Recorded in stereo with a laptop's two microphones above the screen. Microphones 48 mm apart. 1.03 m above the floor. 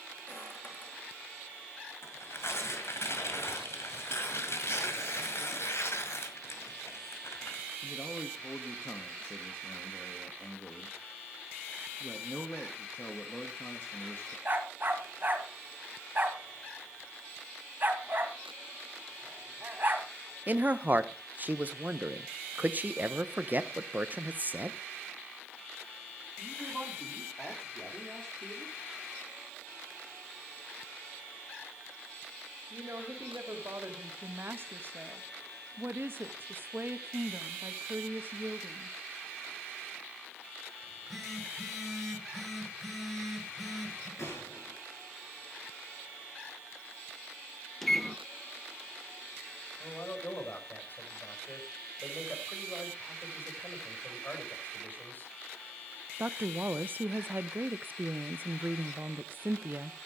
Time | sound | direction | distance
0.3 | footsteps | 50° left (ahead or behind) | 6 m
2.0 | tearing paper | 65° left (ahead or behind) | 1.9 m
7.8 | a man speaking | 45° left (ahead or behind) | 1.2 m
14.4 | a dog barking | 40° right (ahead or behind) | 2 m
20.5 | a man speaking | 35° right (ahead or behind) | 0.7 m
26.4 | a man speaking | 25° left (ahead or behind) | 2 m
32.7 | a woman speaking | 65° right (ahead or behind) | 2.5 m
34.2 | a woman speaking | 45° right (ahead or behind) | 1.4 m
40.8 | a phone buzzing | 5° left (ahead or behind) | 4 m
44.2 | a gunshot | 75° left (ahead or behind) | 8.5 m
47.8 | a microwave | 5° left (ahead or behind) | 0.6 m
49.8 | a man speaking | 40° left (ahead or behind) | 6 m
56.2 | a woman speaking | 40° right (ahead or behind) | 0.5 m